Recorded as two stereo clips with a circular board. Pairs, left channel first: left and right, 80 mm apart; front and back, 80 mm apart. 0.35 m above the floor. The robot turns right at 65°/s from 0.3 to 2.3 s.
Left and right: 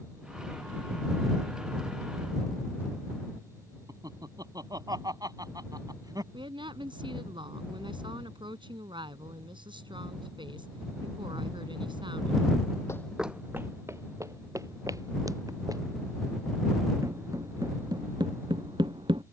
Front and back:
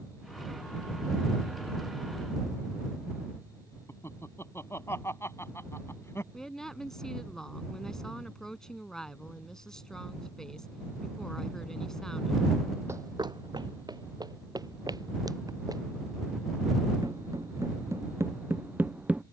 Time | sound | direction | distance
3.9 | laughter | 55° right | ?
6.3 | a woman speaking | 85° right | ?
12.9 | running footsteps | 130° left | ?
17.0 | footsteps | 140° right | ?